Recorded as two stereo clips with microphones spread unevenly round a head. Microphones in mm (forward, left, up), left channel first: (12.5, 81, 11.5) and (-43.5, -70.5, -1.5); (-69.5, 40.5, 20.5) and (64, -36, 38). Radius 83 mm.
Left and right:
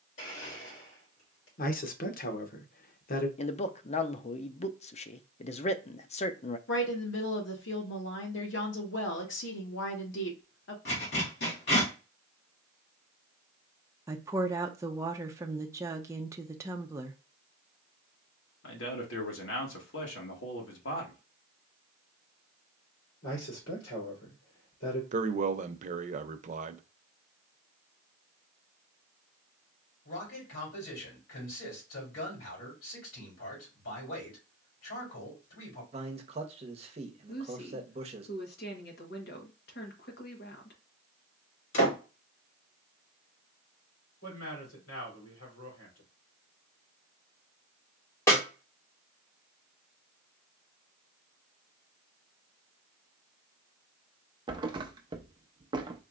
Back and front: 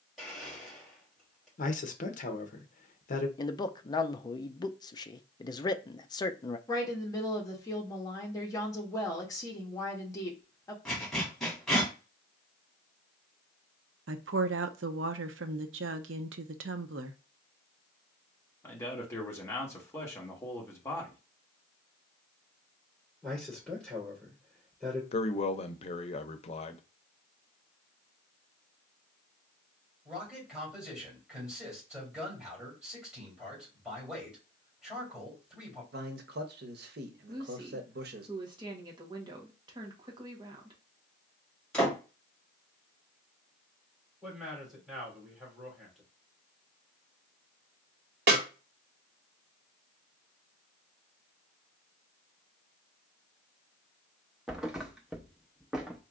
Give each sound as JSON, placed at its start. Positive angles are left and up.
{"t": 0.2, "sound": "a blender", "azimuth_deg": 60, "distance_m": 3.0}
{"t": 1.6, "sound": "a man speaking", "azimuth_deg": 105, "distance_m": 0.9}
{"t": 3.4, "sound": "a man speaking", "azimuth_deg": 105, "distance_m": 0.5}
{"t": 6.7, "sound": "a woman speaking", "azimuth_deg": 80, "distance_m": 1.4}
{"t": 10.8, "sound": "a zipper", "azimuth_deg": 60, "distance_m": 2.5}
{"t": 14.1, "sound": "a woman speaking", "azimuth_deg": -35, "distance_m": 0.6}
{"t": 18.6, "sound": "a man speaking", "azimuth_deg": 75, "distance_m": 1.6}
{"t": 23.2, "sound": "a man speaking", "azimuth_deg": 60, "distance_m": 3.0}
{"t": 25.1, "sound": "a man speaking", "azimuth_deg": -155, "distance_m": 0.6}
{"t": 30.1, "sound": "a man speaking", "azimuth_deg": 55, "distance_m": 3.5}
{"t": 35.9, "sound": "a man speaking", "azimuth_deg": -55, "distance_m": 0.9}
{"t": 37.3, "sound": "a woman speaking", "azimuth_deg": 35, "distance_m": 1.3}
{"t": 41.7, "sound": "a door slam", "azimuth_deg": 65, "distance_m": 2.0}
{"t": 44.2, "sound": "a man speaking", "azimuth_deg": 60, "distance_m": 3.5}
{"t": 48.3, "sound": "a snare drum", "azimuth_deg": -5, "distance_m": 1.7}
{"t": 54.5, "sound": "a thud", "azimuth_deg": -95, "distance_m": 0.6}